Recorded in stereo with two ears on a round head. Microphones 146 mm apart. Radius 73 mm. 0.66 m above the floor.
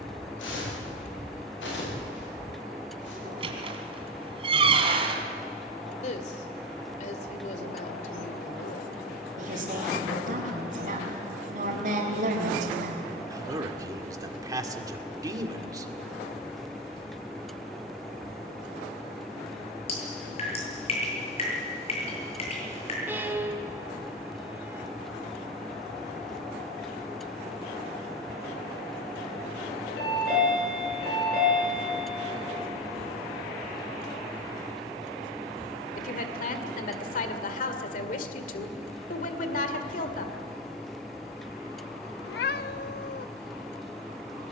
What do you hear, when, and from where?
0.4 s footsteps: 85° left, 9.5 m; by 3.1 s 75° left (ahead or behind), 10 m
3.2 s a squeak: 35° right (ahead or behind), 2.5 m
6.0 s a woman speaking: 45° left (ahead or behind), 2.5 m
9.4 s a woman speaking: 50° right (ahead or behind), 3.5 m
13.3 s a man speaking: 25° right (ahead or behind), 2.0 m
19.9 s dripping: 40° left (ahead or behind), 8.5 m
23.1 s a violin: 15° right (ahead or behind), 1.9 m
29.9 s a chime: 70° left (ahead or behind), 7.5 m
36.0 s a woman speaking: 50° left (ahead or behind), 1.9 m
42.2 s a cat meowing: 70° left (ahead or behind), 0.7 m